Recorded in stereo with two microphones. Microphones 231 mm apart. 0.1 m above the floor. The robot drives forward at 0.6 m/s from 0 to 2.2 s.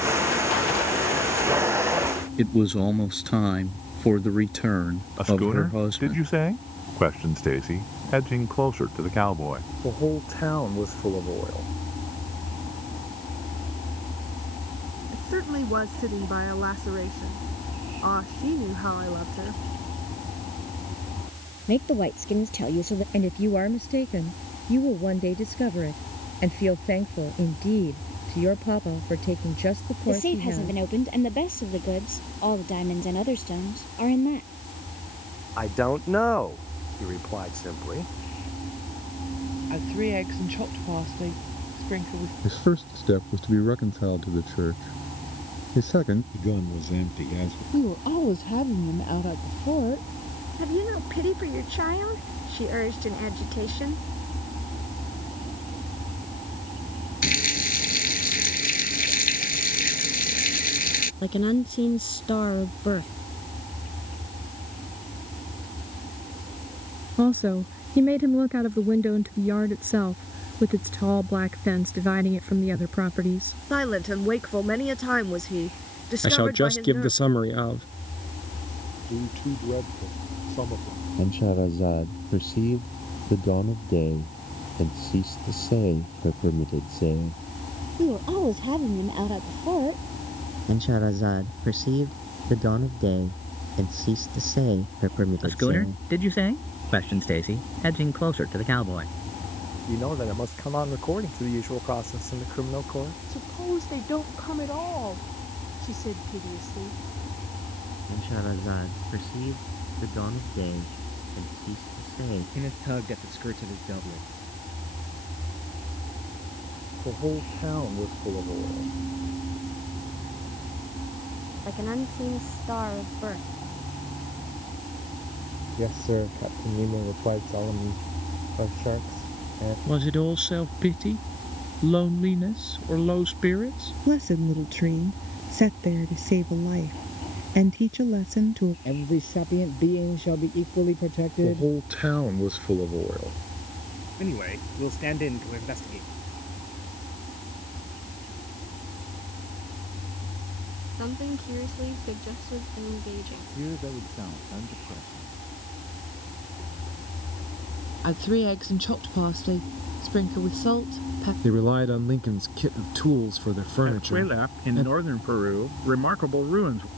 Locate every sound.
2.4 s a man speaking: 5° right (ahead or behind)
5.2 s a man speaking: 5° right (ahead or behind)
9.8 s a man speaking: 10° left (ahead or behind)
15.1 s a woman speaking: 75° right (ahead or behind)
21.7 s a woman speaking: 40° left (ahead or behind)
23.1 s a woman speaking: 45° left (ahead or behind)
30.1 s a woman speaking: 40° left (ahead or behind)
35.6 s a man speaking: 5° left (ahead or behind)
39.7 s a woman speaking: 35° right (ahead or behind)
42.4 s a man speaking: 50° left (ahead or behind)
46.3 s a man speaking: 55° left (ahead or behind)
47.7 s a woman speaking: 35° left (ahead or behind)
50.6 s a woman speaking: 55° right (ahead or behind)
57.2 s a running tap: 40° left (ahead or behind)
61.2 s a woman speaking: 25° left (ahead or behind)
67.2 s a woman speaking: 10° right (ahead or behind)
73.7 s a woman speaking: centre (ahead or behind)
76.2 s a man speaking: 20° left (ahead or behind)
79.1 s a man speaking: 30° left (ahead or behind)
81.2 s a man speaking: 40° left (ahead or behind)
88.0 s a woman speaking: 20° right (ahead or behind)
90.7 s a man speaking: 55° right (ahead or behind)
95.4 s a man speaking: 10° left (ahead or behind)
99.9 s a man speaking: 10° left (ahead or behind)
103.3 s a woman speaking: 15° left (ahead or behind)
108.1 s a man speaking: 75° left (ahead or behind)
112.5 s a man speaking: 45° right (ahead or behind)
117.0 s a man speaking: 20° right (ahead or behind)
121.7 s a woman speaking: 10° right (ahead or behind)
125.8 s a man speaking: 35° right (ahead or behind)
129.9 s a woman speaking: 5° right (ahead or behind)
134.1 s a woman speaking: 55° right (ahead or behind)
138.8 s a man speaking: 55° left (ahead or behind)
141.4 s a man speaking: 5° right (ahead or behind)
144.2 s a man speaking: 40° left (ahead or behind)
151.0 s a woman speaking: 75° right (ahead or behind)
153.6 s a man speaking: 10° right (ahead or behind)
158.0 s a woman speaking: 65° left (ahead or behind)
161.4 s a man speaking: 70° right (ahead or behind)
163.8 s a man speaking: 80° right